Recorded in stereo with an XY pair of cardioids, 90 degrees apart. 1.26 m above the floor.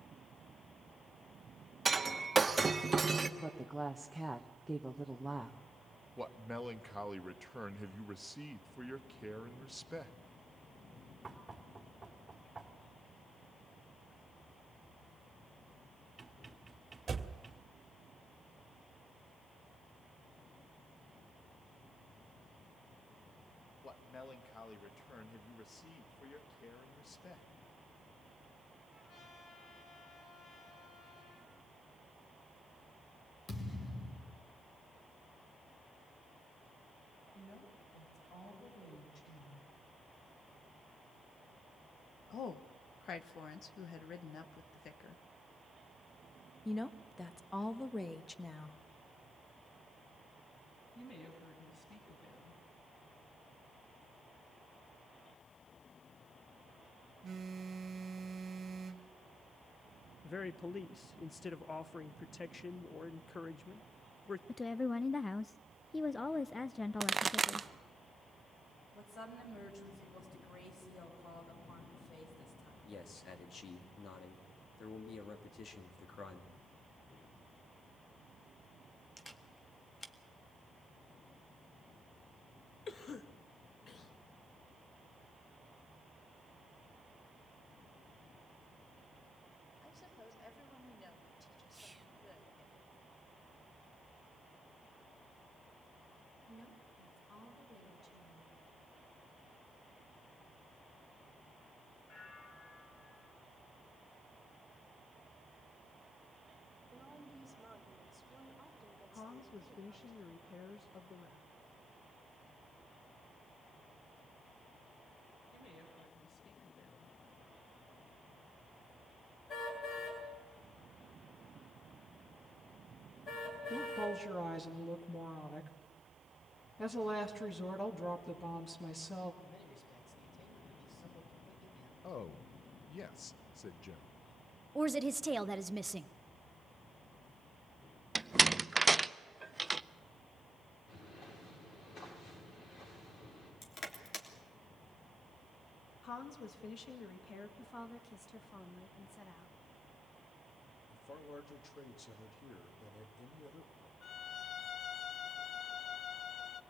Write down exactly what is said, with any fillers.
But the glass cat gave a little laugh. What melancholy return have you received for your care and respect? What melancholy return have you received for your care and respect? Oh, cried Florence, who had ridden up with the vicar. You know, that's all the rage now. You may have heard me speak of him. Very police, instead of offering protection or encouragement. We're to everyone in the house, he was always as gentle as the vicar. What sudden emergency was the Grey Seal called upon to face this time? Yes, added she, nodding. There will be a repetition of the crime. I suppose everyone we know teaches something good. No, that's all the rage now. Hans was finishing the repairs of the raft. You may have heard me speak of them. Don't close your eyes and look moronic. As a last resort, I'll drop the bombs myself. In many respects, the attainment of these somewhat completely man. Oh, yes, said Joe. Or is it his tail that is missing? Hans was finishing the repair. Her father kissed her fondly and set out. A far larger trade centered here than at any other point.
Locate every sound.
1.9 s breaking glass: 25° right, 1.4 m
3.4 s a woman speaking: 5° right, 1.3 m
6.2 s a man speaking: 5° left, 1.3 m
11.2 s knocking: 20° right, 3 m
17.1 s a door slam: 40° right, 2 m
23.8 s a man speaking: 50° left, 1.9 m
28.9 s a trumpet: 65° left, 6.5 m
33.5 s a thud: 40° left, 3.5 m
37.4 s a woman speaking: 70° left, 6 m
42.3 s a woman speaking: 70° left, 1.3 m
46.6 s a woman speaking: 20° left, 1.4 m
51.0 s a woman speaking: 55° left, 6 m
57.2 s a phone buzzing: 50° right, 1.4 m
60.2 s a man speaking: 40° left, 0.8 m
64.5 s a woman speaking: 30° left, 0.6 m
67.0 s a pop: 35° right, 0.7 m
68.9 s a woman speaking: 60° left, 6 m
72.8 s a man speaking: 65° left, 2 m
79.2 s a camera shutter: 20° left, 1.6 m
82.9 s a cough: 60° left, 1.6 m
89.8 s a woman speaking: 25° left, 4.5 m
91.7 s whispering: 15° right, 0.6 m
96.5 s a woman speaking: 45° left, 6.5 m
102.1 s a bell: 70° left, 9.5 m
106.9 s a woman speaking: 5° left, 4 m
109.1 s a woman speaking: 55° left, 1.4 m
115.5 s a woman speaking: 70° left, 5 m
119.5 s a car horn: 65° left, 8 m
123.7 s a woman speaking: 20° left, 2.5 m
129.4 s a man speaking: 45° left, 5 m
132.0 s a man speaking: 55° left, 0.7 m
134.8 s a woman speaking: 10° right, 0.9 m
138.2 s a door slam: 15° right, 0.6 m
140.9 s footsteps: 65° left, 9.5 m
143.6 s crushing: 50° left, 3 m
146.0 s a woman speaking: 60° left, 2 m
147.6 s a woman speaking: 30° left, 1.5 m
150.9 s a man speaking: 50° left, 2.5 m
154.0 s a violin: 70° left, 0.5 m